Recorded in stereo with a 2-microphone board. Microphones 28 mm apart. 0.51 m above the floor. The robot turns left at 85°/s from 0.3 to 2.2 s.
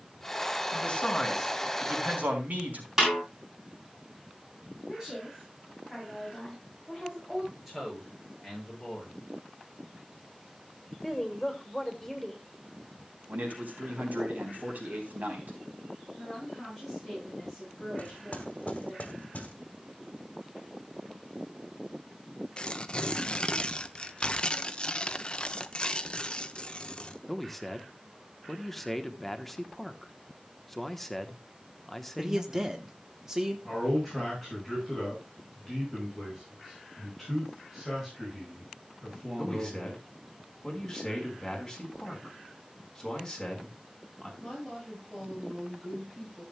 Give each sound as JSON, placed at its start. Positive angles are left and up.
{"t": 0.7, "sound": "a man speaking", "azimuth_deg": 55, "distance_m": 3.5}
{"t": 3.0, "sound": "a snare drum", "side_deg": -15, "distance_m": 8.0}
{"t": 4.9, "sound": "a woman speaking", "side_deg": -10, "distance_m": 7.5}
{"t": 7.5, "sound": "a man speaking", "side_deg": 0, "distance_m": 8.5}
{"t": 11.0, "sound": "a woman speaking", "side_deg": 10, "distance_m": 2.0}
{"t": 13.3, "sound": "a man speaking", "side_deg": -70, "distance_m": 4.0}
{"t": 16.2, "sound": "a woman speaking", "side_deg": 5, "distance_m": 10.0}
{"t": 18.0, "sound": "knocking", "side_deg": 50, "distance_m": 1.9}
{"t": 22.6, "sound": "tearing paper", "side_deg": 30, "distance_m": 0.7}
{"t": 27.3, "sound": "a man speaking", "side_deg": 5, "distance_m": 1.1}
{"t": 32.2, "sound": "a man speaking", "side_deg": -20, "distance_m": 1.0}
{"t": 33.6, "sound": "a man speaking", "side_deg": 0, "distance_m": 6.5}
{"t": 39.4, "sound": "a man speaking", "side_deg": 15, "distance_m": 4.5}
{"t": 44.4, "sound": "a woman speaking", "side_deg": 10, "distance_m": 9.0}